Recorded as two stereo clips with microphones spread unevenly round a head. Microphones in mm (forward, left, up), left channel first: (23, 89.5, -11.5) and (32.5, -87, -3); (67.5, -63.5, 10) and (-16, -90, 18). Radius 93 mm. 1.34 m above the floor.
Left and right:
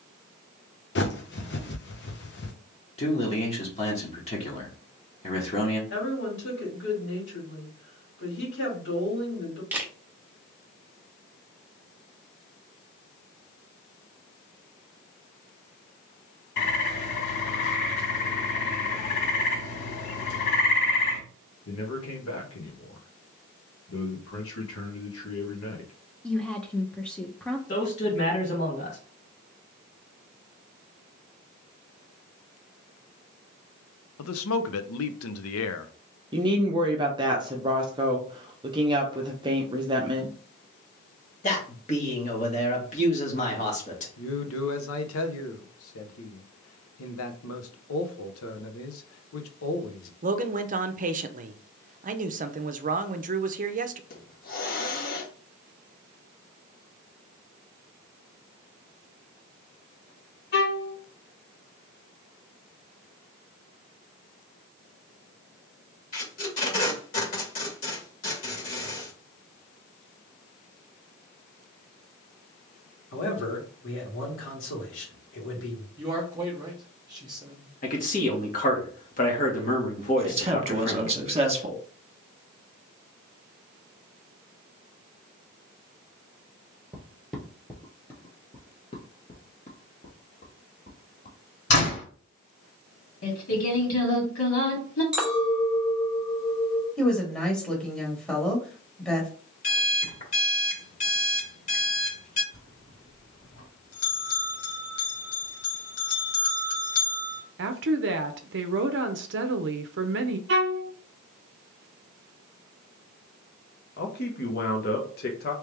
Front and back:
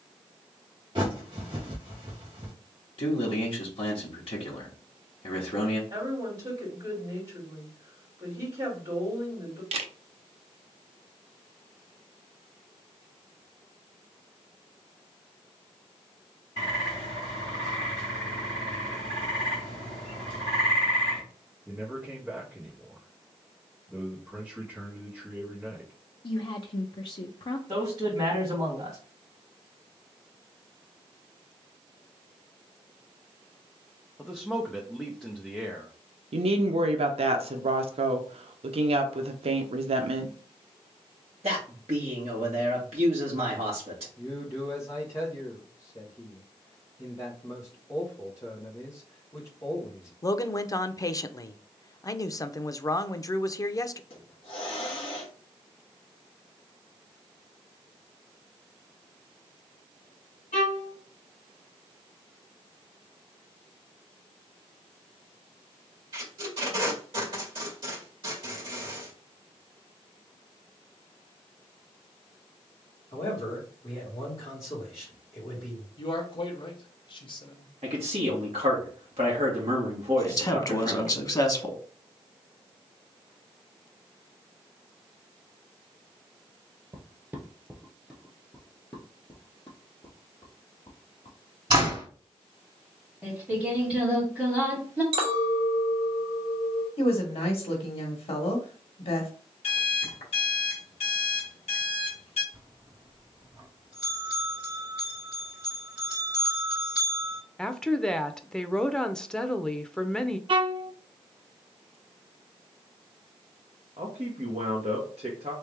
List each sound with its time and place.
0.9 s a bird: 130° left, 0.8 m
3.0 s a man speaking: 40° left, 1.2 m
5.9 s a woman speaking: 130° left, 2.5 m
9.7 s a camera shutter: 170° right, 0.6 m
16.6 s a bird: 75° left, 2 m
21.6 s a man speaking: 115° left, 1.1 m
26.2 s a woman speaking: 10° left, 0.6 m
27.7 s a man speaking: 135° left, 2.5 m
34.2 s a man speaking: 105° left, 0.6 m
36.3 s a woman speaking: 155° right, 0.7 m
41.4 s a man speaking: 150° left, 1.4 m
44.2 s a man speaking: 90° left, 0.9 m
50.2 s a man speaking: 40° right, 0.6 m
54.1 s a hiss: 55° left, 1.1 m
60.5 s a violin: 60° left, 2 m
66.1 s tape being pulled: 140° left, 2 m
73.1 s a man speaking: 80° left, 1.9 m
76.0 s a man speaking: 15° right, 1.0 m
77.8 s a man speaking: 145° left, 1.5 m
80.2 s a man speaking: 30° right, 1.1 m
86.9 s footsteps: 160° right, 1.5 m; by 91.4 s 60° left, 2.5 m
91.7 s a door slam: 130° left, 2.5 m
93.2 s singing: 115° left, 2 m
95.1 s a clink: 170° right, 1.2 m
97.0 s a woman speaking: 5° left, 1.2 m
99.6 s an alarm clock: 50° left, 1.6 m
102.5 s a bell: 110° left, 2 m
107.6 s a woman speaking: 65° right, 0.5 m
110.5 s a violin: 125° right, 0.5 m
114.0 s a man speaking: 140° left, 1.1 m